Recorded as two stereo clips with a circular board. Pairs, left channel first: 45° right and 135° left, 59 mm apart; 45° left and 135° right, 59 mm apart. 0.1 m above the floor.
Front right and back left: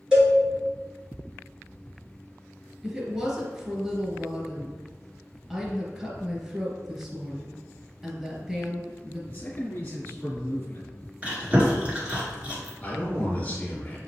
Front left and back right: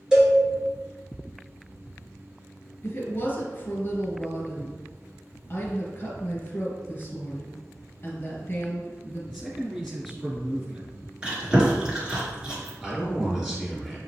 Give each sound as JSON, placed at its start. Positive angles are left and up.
{"t": 0.1, "sound": "a cowbell", "azimuth_deg": 175, "distance_m": 1.8}
{"t": 2.8, "sound": "a woman speaking", "azimuth_deg": 60, "distance_m": 1.3}
{"t": 9.3, "sound": "a man speaking", "azimuth_deg": -35, "distance_m": 1.4}
{"t": 11.2, "sound": "chewing", "azimuth_deg": 170, "distance_m": 1.4}
{"t": 12.8, "sound": "a man speaking", "azimuth_deg": -65, "distance_m": 1.8}